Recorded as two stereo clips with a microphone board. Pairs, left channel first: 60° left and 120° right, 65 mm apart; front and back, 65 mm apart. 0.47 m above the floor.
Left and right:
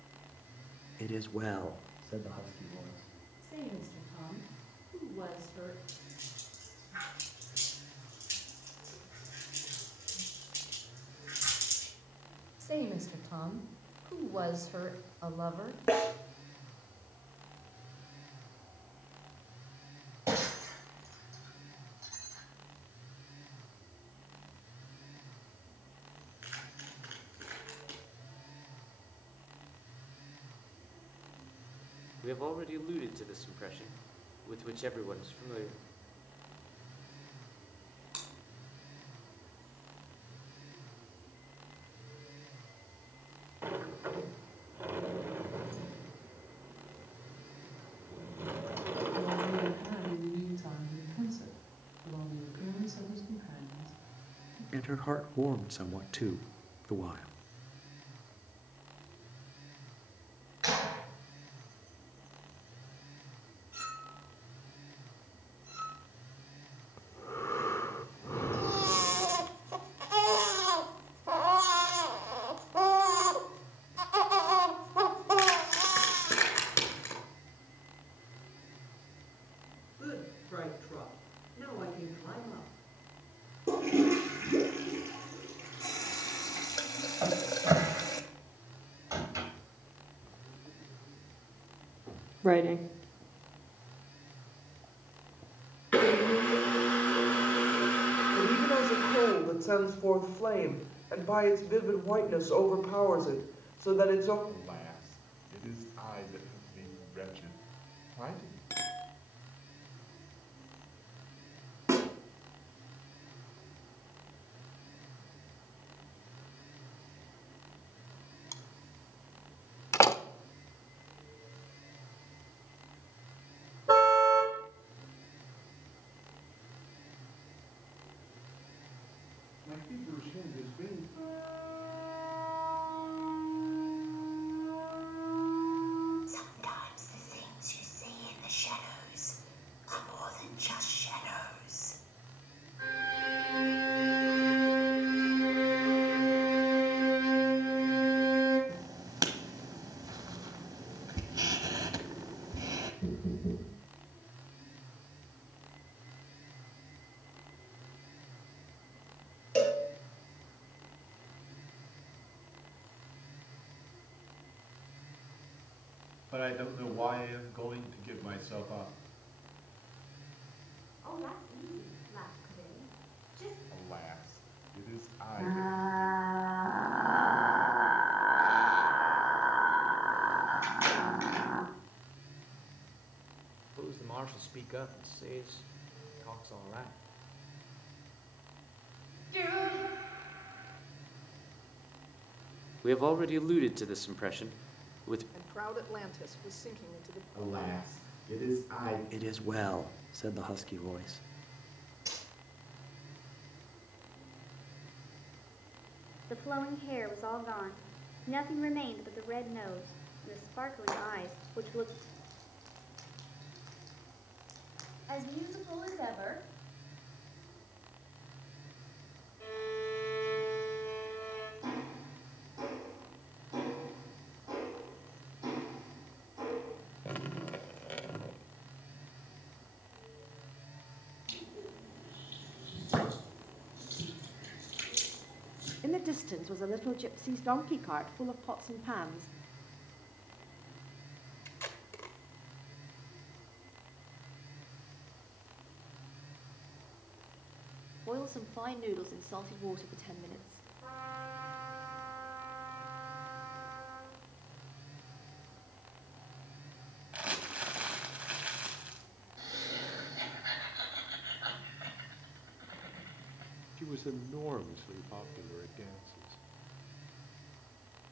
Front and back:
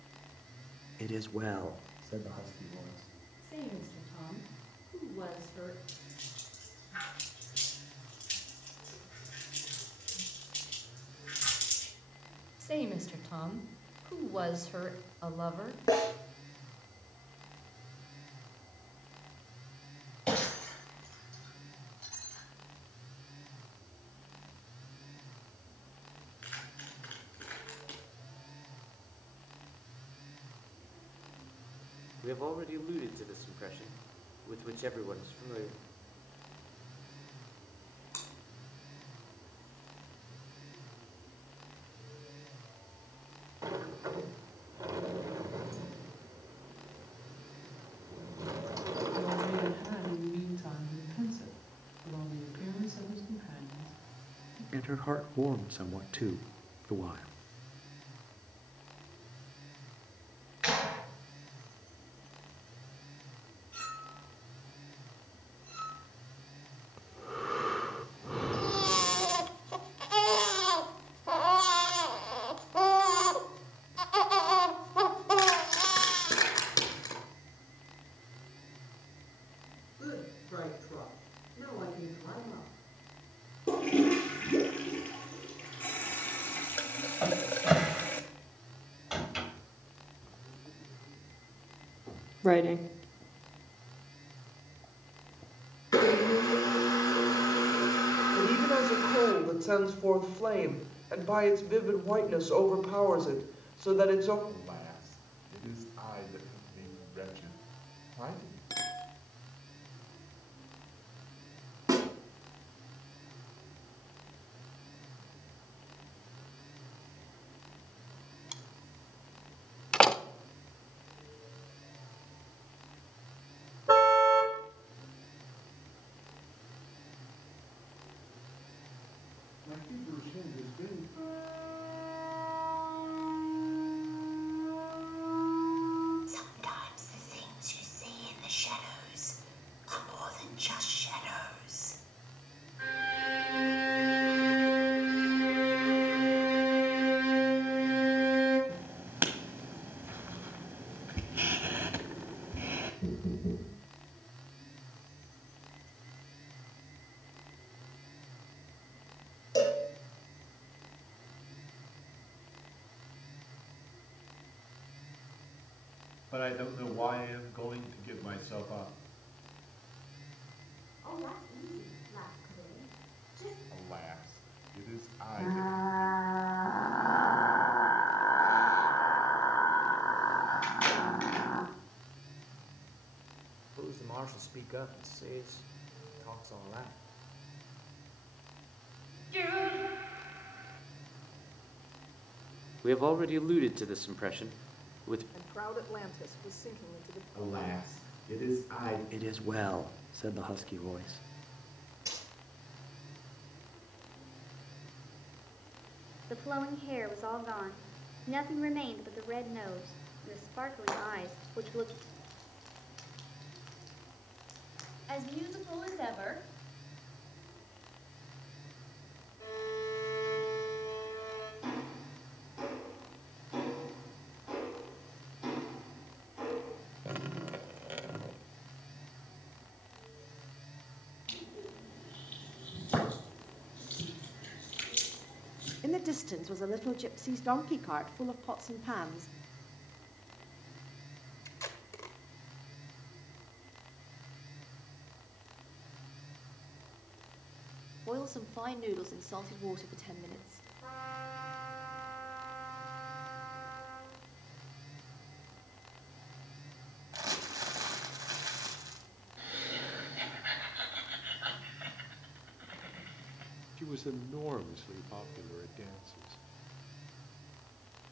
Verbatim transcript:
"It is well," said the husky voice. "Say, Mister Tom, who was her—" "Say, Mister Tom, who was her a lover?" We have already alluded to this impression, with which everyone is familiar. And her heart warmed somewhat too, the while. Good, cried Trot. Now I can climb up. Writing. But even as a coal that sends forth flame, and by its vivid whiteness overpowers it, so that its own— Alas, it is I that have made you wretched. Writing. My feverish hand has been... Sometimes the things you see in the shadows are more than just shadows. But I don't know why I am going to give myself up. Oh, that's easy, laughed Pudding. Just... Alas, it is I that... Suppose the Marshal speak up and says talk's all right. We have already alluded to this impression with... And proud Atlantis was sinking into the... Alas, it is I... It is well, said the husky voice. The flowing hair was all gone. Nothing remained but the red nose and the sparkling eyes, which looked as musical as ever. In the distance was a little gypsy's donkey cart full of pots and pans. Boil some fine noodles in salted water for ten minutes. She was enormously popular at dances.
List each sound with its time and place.
1.0 s a man speaking: 55° left, 0.8 m; by 3.1 s straight behind, 2.5 m
3.4 s a woman speaking: 70° right, 6.5 m
5.9 s a rattle: 70° right, 8.5 m
12.6 s a woman speaking: 100° right, 1.8 m
15.9 s a snare drum: 5° left, 5.5 m
20.3 s breaking glass: 75° right, 8.5 m
26.4 s keys jangling: 65° right, 5 m
32.2 s a man speaking: 170° left, 1.3 m
38.1 s chewing: 50° right, 4 m
43.6 s a sliding door: 170° right, 0.8 m
49.2 s a woman speaking: 110° right, 3.5 m
54.7 s a man speaking: 150° left, 0.8 m
60.6 s a clap: 105° right, 6.5 m
63.7 s a clink: 65° right, 9 m
67.0 s breathing: 85° left, 0.8 m
68.5 s a baby crying: 75° right, 1.3 m
75.4 s keys jangling: 10° left, 4 m
80.0 s a woman speaking: 5° left, 6 m
83.7 s a toilet flushing: 70° right, 3.5 m
85.8 s a running tap: 55° left, 1.6 m
87.2 s a cupboard door: 95° right, 2 m
90.2 s writing: 85° right, 1.1 m
95.9 s a blender: 5° right, 3.5 m
98.3 s a woman speaking: 105° left, 2 m
104.5 s a man speaking: 170° left, 1.9 m
108.7 s a clink: 15° left, 1.4 m
111.9 s a snare drum: 160° right, 3 m
118.5 s chewing: 105° left, 1.1 m
119.9 s a door slam: 70° left, 0.7 m
123.9 s a car horn: 140° right, 4 m
129.7 s a man speaking: 45° right, 6.5 m
131.1 s a flute: 140° right, 4.5 m
136.3 s whispering: 105° left, 2 m
142.8 s a violin: 105° right, 7 m
148.7 s writing: 125° right, 1.5 m
153.0 s knocking: 10° left, 4 m
159.6 s a cowbell: 10° right, 5 m
166.3 s a man speaking: 60° right, 3 m
171.0 s a woman speaking: 10° right, 5.5 m
173.7 s a man speaking: 110° left, 2 m
175.4 s frying: 35° right, 3 m
180.6 s tape being pulled: 70° right, 5 m
183.8 s a man speaking: straight behind, 1.5 m
189.3 s singing: 125° right, 2.5 m
192.8 s a man speaking: 150° left, 0.7 m
195.3 s a woman speaking: 30° right, 1.3 m
197.3 s a man speaking: 60° right, 8 m
199.1 s a man speaking: 175° left, 0.7 m
202.1 s a dropped coin: 150° right, 3.5 m
206.3 s a woman speaking: 110° left, 1.2 m
210.9 s frying: 95° right, 3.5 m
215.1 s a woman speaking: 95° right, 2.5 m
219.4 s a violin: 10° left, 2.5 m
221.6 s ticking: 100° right, 6 m
227.1 s dripping: 125° left, 1.1 m
231.3 s crushing: 70° right, 9 m
235.8 s a woman speaking: 110° right, 0.9 m
241.4 s tape being pulled: 20° left, 1.5 m
248.1 s a woman speaking: 125° right, 1.0 m
250.8 s a trumpet: 60° right, 8 m
257.1 s crumpling: 175° left, 2 m
259.4 s laughter: 125° right, 3 m
263.8 s a man speaking: 120° right, 0.9 m